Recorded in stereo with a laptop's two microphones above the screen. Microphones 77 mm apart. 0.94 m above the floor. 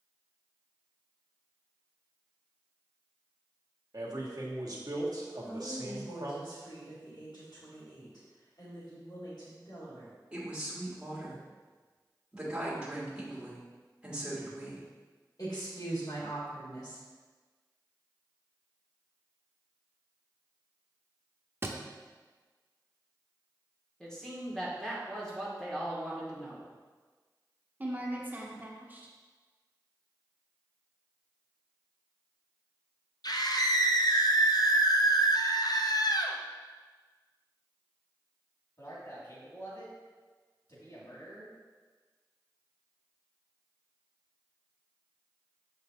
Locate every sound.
3.9 s a man speaking: 55° right (ahead or behind), 1.6 m
5.4 s a woman speaking: 70° left (ahead or behind), 2.5 m
10.3 s a woman speaking: 15° right (ahead or behind), 2.5 m
15.4 s a woman speaking: 60° left (ahead or behind), 2 m
21.6 s a thud: 30° right (ahead or behind), 0.6 m
24.0 s a man speaking: 5° left (ahead or behind), 2 m
27.8 s a woman speaking: 25° right (ahead or behind), 0.9 m
33.2 s a scream: 60° left (ahead or behind), 0.7 m
38.8 s a man speaking: 55° left (ahead or behind), 2 m